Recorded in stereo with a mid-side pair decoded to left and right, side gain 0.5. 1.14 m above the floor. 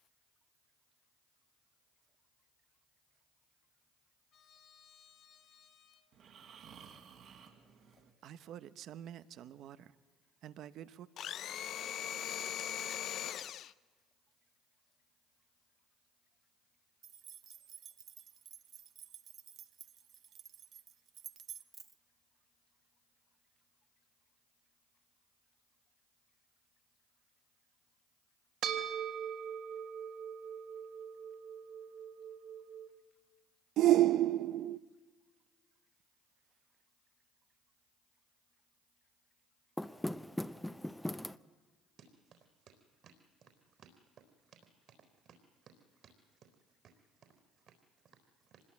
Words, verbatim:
I floated some minutes on the water, and by good fortune...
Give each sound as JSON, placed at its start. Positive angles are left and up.
{"t": 4.3, "sound": "a trumpet", "azimuth_deg": 60, "distance_m": 3.0}
{"t": 6.1, "sound": "snoring", "azimuth_deg": -60, "distance_m": 3.0}
{"t": 8.2, "sound": "a man speaking", "azimuth_deg": -65, "distance_m": 0.9}
{"t": 11.2, "sound": "a blender", "azimuth_deg": 60, "distance_m": 0.6}
{"t": 17.0, "sound": "keys jangling", "azimuth_deg": -55, "distance_m": 0.9}
{"t": 21.7, "sound": "a dropped coin", "azimuth_deg": -25, "distance_m": 1.4}
{"t": 28.6, "sound": "a bell", "azimuth_deg": -65, "distance_m": 3.0}
{"t": 33.8, "sound": "a shout", "azimuth_deg": -65, "distance_m": 0.7}
{"t": 39.8, "sound": "knocking", "azimuth_deg": 5, "distance_m": 0.7}
{"t": 42.0, "sound": "running footsteps", "azimuth_deg": -60, "distance_m": 4.0}